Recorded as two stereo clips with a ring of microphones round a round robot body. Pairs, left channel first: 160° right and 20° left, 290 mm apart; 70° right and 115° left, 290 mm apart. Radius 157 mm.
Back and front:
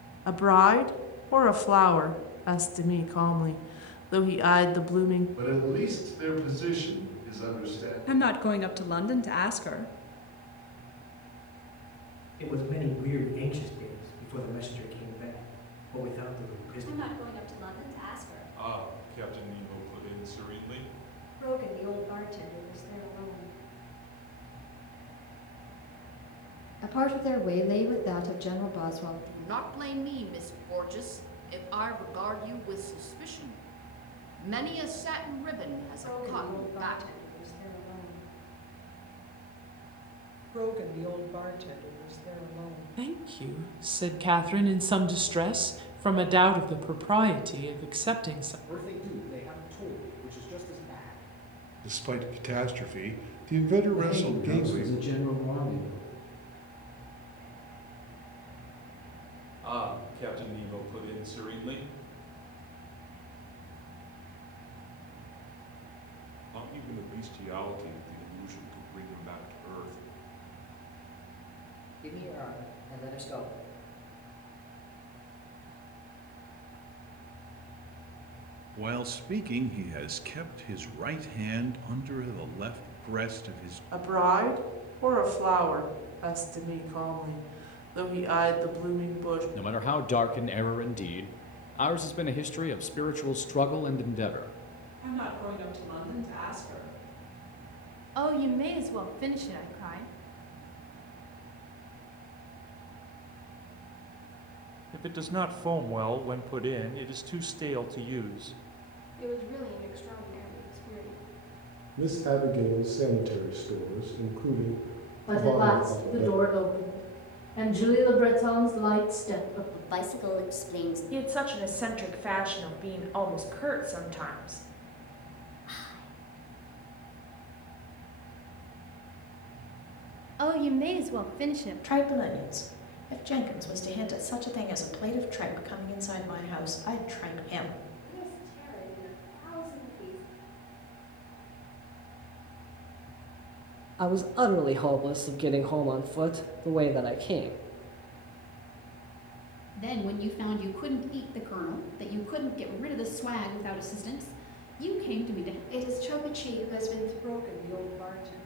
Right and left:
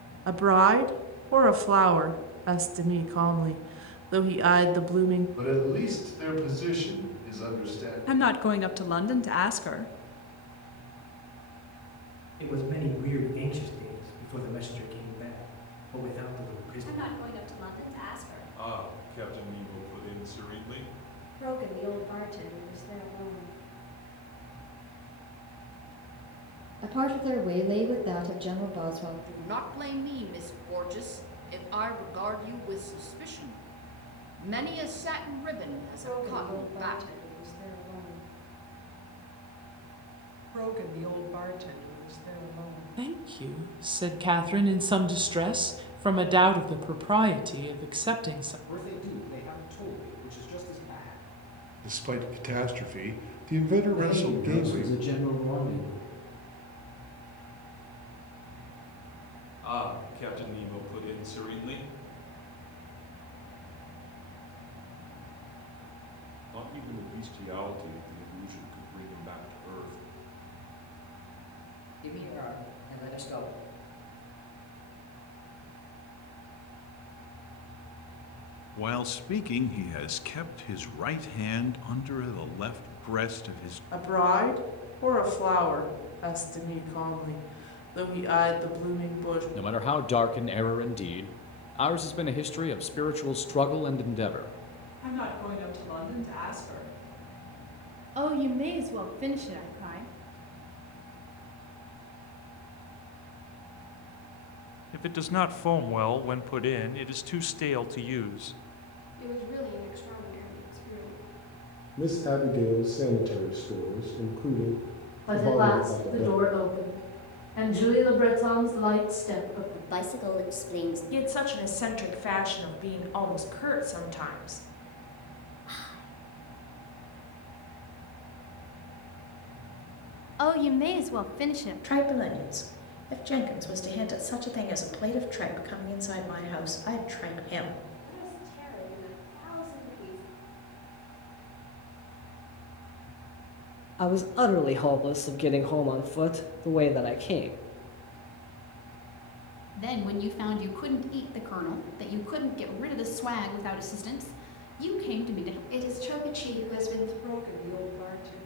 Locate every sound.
0.3 s a woman speaking: 160° left, 0.5 m
5.4 s a man speaking: 20° left, 4 m
8.1 s a woman speaking: 105° right, 0.8 m
12.4 s a man speaking: 120° right, 4.5 m
16.9 s a woman speaking: 50° right, 3 m
18.6 s a man speaking: 10° left, 2.5 m
21.4 s a woman speaking: 135° right, 1.8 m
26.8 s a woman speaking: 175° right, 1.1 m
29.3 s a woman speaking: 65° left, 1.2 m
36.0 s a woman speaking: 175° right, 3 m
40.5 s a woman speaking: 95° left, 1.3 m
43.0 s a woman speaking: 65° left, 0.8 m
48.7 s a man speaking: 60° right, 2.0 m
51.8 s a man speaking: 70° left, 1.1 m
54.0 s a man speaking: 110° right, 1.6 m
59.6 s a man speaking: 50° right, 1.8 m
66.5 s a man speaking: 40° left, 1.7 m
72.0 s a man speaking: 75° right, 2.5 m
78.8 s a man speaking: 40° right, 0.6 m
83.9 s a woman speaking: 15° right, 1.6 m
89.5 s a man speaking: 115° right, 0.5 m
95.0 s a woman speaking: 15° right, 4.5 m
98.2 s a woman speaking: 45° left, 1.3 m
104.9 s a man speaking: 55° right, 0.6 m
109.2 s a woman speaking: 70° right, 2 m
112.0 s a man speaking: 10° left, 1.2 m
115.3 s a woman speaking: 85° right, 2.5 m
119.7 s a woman speaking: 135° right, 1.3 m
121.1 s a woman speaking: 65° right, 1.6 m
125.7 s whispering: 145° right, 2 m
130.4 s a woman speaking: 45° right, 0.7 m
131.8 s a woman speaking: 125° right, 1.6 m
138.0 s a woman speaking: 90° right, 3.5 m
144.0 s a man speaking: 30° right, 0.6 m
149.8 s a woman speaking: 90° right, 1.3 m
155.7 s a woman speaking: 110° right, 2.5 m
157.2 s a woman speaking: 65° right, 1.6 m